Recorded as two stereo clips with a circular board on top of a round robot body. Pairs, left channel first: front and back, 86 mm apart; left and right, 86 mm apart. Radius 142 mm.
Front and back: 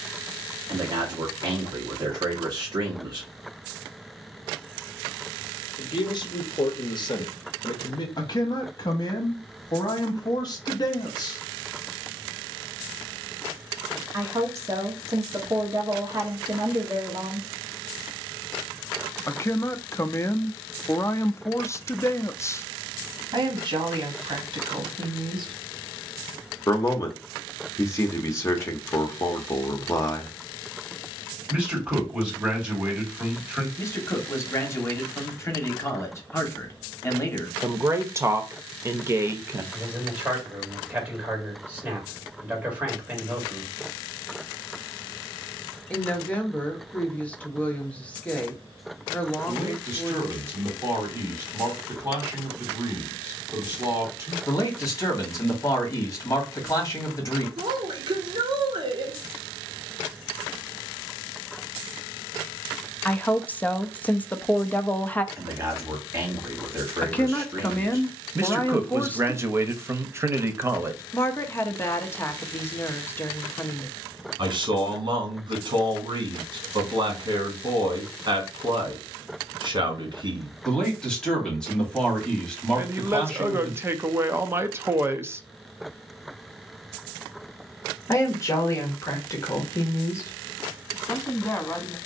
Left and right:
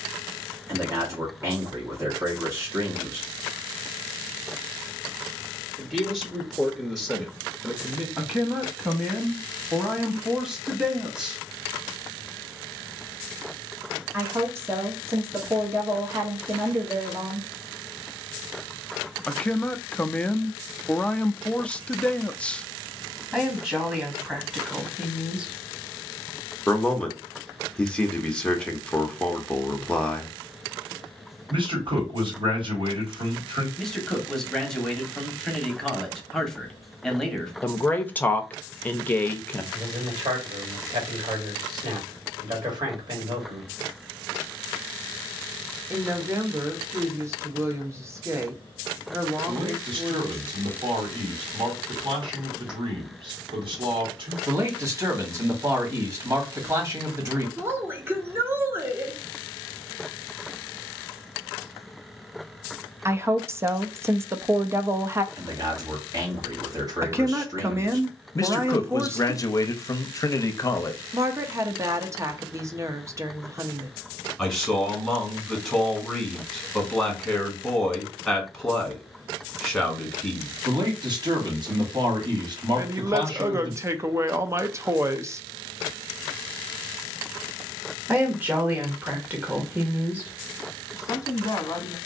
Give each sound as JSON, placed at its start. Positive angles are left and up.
{"t": 0.7, "sound": "a man speaking", "azimuth_deg": -140, "distance_m": 1.3}
{"t": 5.8, "sound": "a man speaking", "azimuth_deg": -5, "distance_m": 0.9}
{"t": 8.2, "sound": "a man speaking", "azimuth_deg": -15, "distance_m": 1.2}
{"t": 14.1, "sound": "a woman speaking", "azimuth_deg": -140, "distance_m": 1.2}
{"t": 19.3, "sound": "a man speaking", "azimuth_deg": 20, "distance_m": 0.6}
{"t": 23.3, "sound": "a woman speaking", "azimuth_deg": -170, "distance_m": 1.7}
{"t": 26.7, "sound": "a man speaking", "azimuth_deg": 15, "distance_m": 0.9}
{"t": 31.5, "sound": "a man speaking", "azimuth_deg": -100, "distance_m": 1.9}
{"t": 33.8, "sound": "a man speaking", "azimuth_deg": 10, "distance_m": 1.3}
{"t": 37.6, "sound": "a woman speaking", "azimuth_deg": 145, "distance_m": 0.8}
{"t": 39.7, "sound": "a man speaking", "azimuth_deg": -110, "distance_m": 2.0}
{"t": 45.9, "sound": "a woman speaking", "azimuth_deg": -65, "distance_m": 1.4}
{"t": 49.5, "sound": "a man speaking", "azimuth_deg": -115, "distance_m": 1.8}
{"t": 54.5, "sound": "a man speaking", "azimuth_deg": -45, "distance_m": 1.9}
{"t": 57.6, "sound": "a woman speaking", "azimuth_deg": -150, "distance_m": 1.4}
{"t": 63.0, "sound": "a woman speaking", "azimuth_deg": -60, "distance_m": 0.6}
{"t": 65.3, "sound": "a man speaking", "azimuth_deg": -125, "distance_m": 1.8}
{"t": 67.0, "sound": "a man speaking", "azimuth_deg": -60, "distance_m": 0.9}
{"t": 68.3, "sound": "a man speaking", "azimuth_deg": 125, "distance_m": 0.8}
{"t": 71.1, "sound": "a woman speaking", "azimuth_deg": -50, "distance_m": 0.8}
{"t": 74.4, "sound": "a man speaking", "azimuth_deg": 180, "distance_m": 1.7}
{"t": 80.7, "sound": "a man speaking", "azimuth_deg": -80, "distance_m": 1.9}
{"t": 82.8, "sound": "a man speaking", "azimuth_deg": -130, "distance_m": 0.7}
{"t": 88.1, "sound": "a woman speaking", "azimuth_deg": -30, "distance_m": 1.2}
{"t": 90.9, "sound": "a woman speaking", "azimuth_deg": 60, "distance_m": 1.3}